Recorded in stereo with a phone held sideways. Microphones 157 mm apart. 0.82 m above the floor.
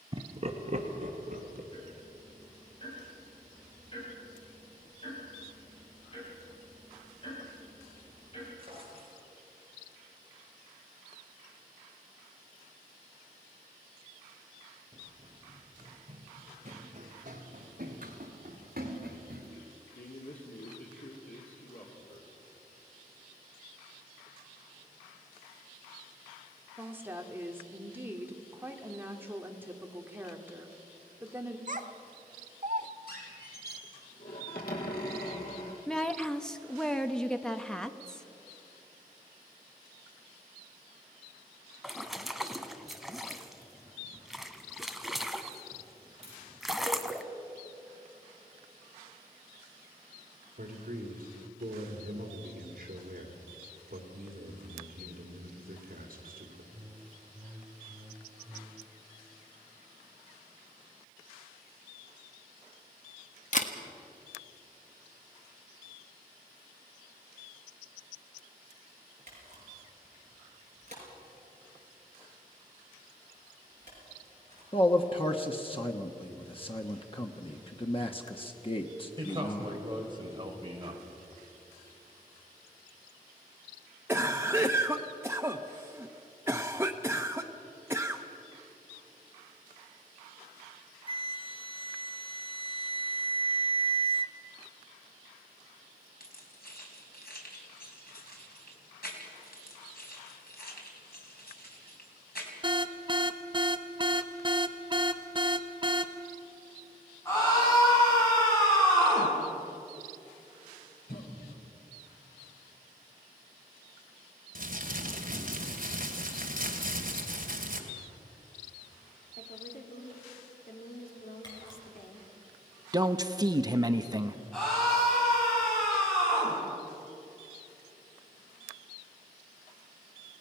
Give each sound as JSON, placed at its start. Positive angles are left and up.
{"t": 0.1, "sound": "laughter", "side_deg": -30, "distance_m": 1.1}
{"t": 1.7, "sound": "ticking", "side_deg": 35, "distance_m": 10.0}
{"t": 8.6, "sound": "a drawer", "side_deg": -35, "distance_m": 6.0}
{"t": 14.9, "sound": "running footsteps", "side_deg": -20, "distance_m": 3.0}
{"t": 19.9, "sound": "a man speaking", "side_deg": 60, "distance_m": 2.5}
{"t": 26.8, "sound": "a woman speaking", "side_deg": -15, "distance_m": 2.0}
{"t": 31.7, "sound": "a child speaking", "side_deg": -55, "distance_m": 1.3}
{"t": 33.1, "sound": "a squeak", "side_deg": 75, "distance_m": 4.0}
{"t": 35.9, "sound": "a woman speaking", "side_deg": 5, "distance_m": 1.1}
{"t": 41.8, "sound": "a splash", "side_deg": 0, "distance_m": 1.2}
{"t": 46.2, "sound": "tapping", "side_deg": -40, "distance_m": 9.5}
{"t": 50.6, "sound": "a man speaking", "side_deg": -65, "distance_m": 3.5}
{"t": 56.7, "sound": "a whoosh", "side_deg": -15, "distance_m": 2.5}
{"t": 63.5, "sound": "a camera shutter", "side_deg": 50, "distance_m": 1.5}
{"t": 69.3, "sound": "a camera shutter", "side_deg": -45, "distance_m": 6.0}
{"t": 74.7, "sound": "a man speaking", "side_deg": 35, "distance_m": 1.1}
{"t": 79.2, "sound": "a man speaking", "side_deg": -30, "distance_m": 3.5}
{"t": 84.1, "sound": "a cough", "side_deg": -15, "distance_m": 0.8}
{"t": 91.1, "sound": "a flute", "side_deg": 30, "distance_m": 0.6}
{"t": 96.2, "sound": "keys jangling", "side_deg": 75, "distance_m": 4.0}
{"t": 102.6, "sound": "an alarm", "side_deg": -30, "distance_m": 0.8}
{"t": 107.2, "sound": "a scream", "side_deg": 20, "distance_m": 6.5}
{"t": 111.1, "sound": "a cough", "side_deg": 75, "distance_m": 4.5}
{"t": 114.5, "sound": "crumpling", "side_deg": -60, "distance_m": 2.5}
{"t": 119.4, "sound": "a woman speaking", "side_deg": 65, "distance_m": 3.0}
{"t": 121.4, "sound": "a camera shutter", "side_deg": 25, "distance_m": 5.5}
{"t": 122.9, "sound": "a man speaking", "side_deg": -25, "distance_m": 0.7}
{"t": 124.5, "sound": "a scream", "side_deg": 5, "distance_m": 6.5}